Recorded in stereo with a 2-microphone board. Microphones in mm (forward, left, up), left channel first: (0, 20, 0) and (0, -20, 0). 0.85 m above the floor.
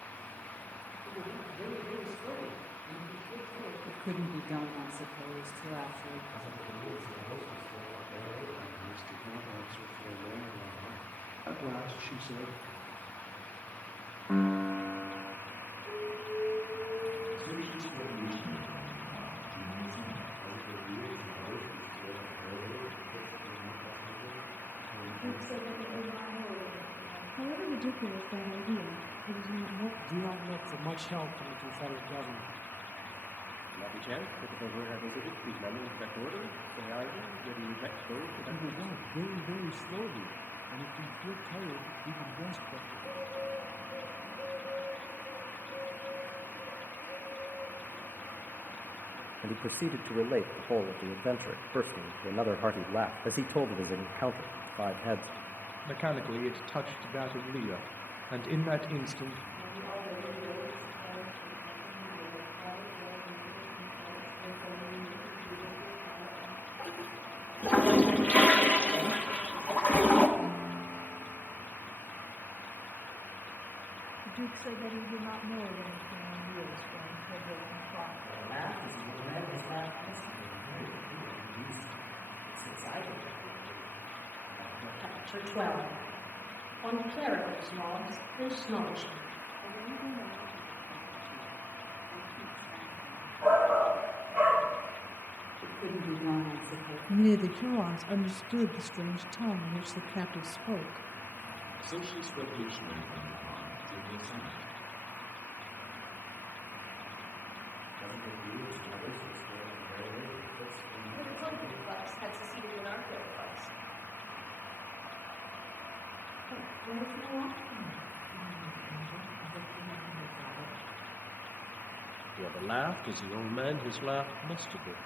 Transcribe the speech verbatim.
It couldn't be done, I suppose, to actually. At last, she said, however ridiculous that idea, it is not help. Do not look for much help from the Confederate government. La Pichelle, peut-être vous raconter depuis la ligne d'accorder, the idea that you let go to that. We will walk very, very slowly, and if we feel tired, we can rest better. And he proceeded to relate the whole of the adventure, bursting into another hearty laugh as he told of his encounter with five heads. Mechanically, it touched that of Leah, and in that instant, the Duke said that he did not know of anything unusual from Frederick Clark. Chapter twelve. On clerics' laws, this knowledge. Many of the Hurons understood the strange tongue in which the captive spoke. Socialist revolutionary from the pond did they sound? The Republican class had seceded in our class. What do you want? The other laughed as the old man whose laugh must have been.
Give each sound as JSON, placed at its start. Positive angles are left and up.
{"t": 1.1, "sound": "a man speaking", "side_deg": -20, "distance_m": 3.0}
{"t": 3.9, "sound": "a woman speaking", "side_deg": -65, "distance_m": 1.0}
{"t": 6.3, "sound": "a man speaking", "side_deg": -25, "distance_m": 4.5}
{"t": 8.6, "sound": "a man speaking", "side_deg": -40, "distance_m": 1.5}
{"t": 14.3, "sound": "a piano", "side_deg": 5, "distance_m": 0.8}
{"t": 15.9, "sound": "an alarm", "side_deg": 25, "distance_m": 4.0}
{"t": 17.3, "sound": "a man speaking", "side_deg": -25, "distance_m": 7.0}
{"t": 20.4, "sound": "a man speaking", "side_deg": -50, "distance_m": 7.0}
{"t": 25.1, "sound": "a woman speaking", "side_deg": 25, "distance_m": 2.5}
{"t": 27.4, "sound": "a woman speaking", "side_deg": -25, "distance_m": 0.9}
{"t": 30.0, "sound": "a man speaking", "side_deg": 0, "distance_m": 0.8}
{"t": 33.8, "sound": "a man speaking", "side_deg": 40, "distance_m": 1.0}
{"t": 38.5, "sound": "a man speaking", "side_deg": 10, "distance_m": 0.6}
{"t": 42.9, "sound": "a bird", "side_deg": 25, "distance_m": 3.5}
{"t": 49.4, "sound": "a man speaking", "side_deg": -55, "distance_m": 0.5}
{"t": 55.9, "sound": "a man speaking", "side_deg": -20, "distance_m": 0.6}
{"t": 59.5, "sound": "a woman speaking", "side_deg": -45, "distance_m": 7.0}
{"t": 65.5, "sound": "a toilet flushing", "side_deg": 40, "distance_m": 1.0}
{"t": 70.4, "sound": "a piano", "side_deg": -65, "distance_m": 5.5}
{"t": 74.2, "sound": "a woman speaking", "side_deg": -30, "distance_m": 1.1}
{"t": 78.2, "sound": "a man speaking", "side_deg": 75, "distance_m": 5.5}
{"t": 85.0, "sound": "a woman speaking", "side_deg": -25, "distance_m": 5.5}
{"t": 89.6, "sound": "a woman speaking", "side_deg": 40, "distance_m": 1.8}
{"t": 93.4, "sound": "a shout", "side_deg": -45, "distance_m": 4.5}
{"t": 95.6, "sound": "a woman speaking", "side_deg": 65, "distance_m": 2.5}
{"t": 97.1, "sound": "a woman speaking", "side_deg": -10, "distance_m": 0.6}
{"t": 101.8, "sound": "a man speaking", "side_deg": -30, "distance_m": 2.5}
{"t": 108.0, "sound": "a man speaking", "side_deg": -75, "distance_m": 3.5}
{"t": 111.1, "sound": "a woman speaking", "side_deg": -5, "distance_m": 3.5}
{"t": 116.5, "sound": "a woman speaking", "side_deg": 80, "distance_m": 2.0}
{"t": 122.4, "sound": "a man speaking", "side_deg": 25, "distance_m": 0.5}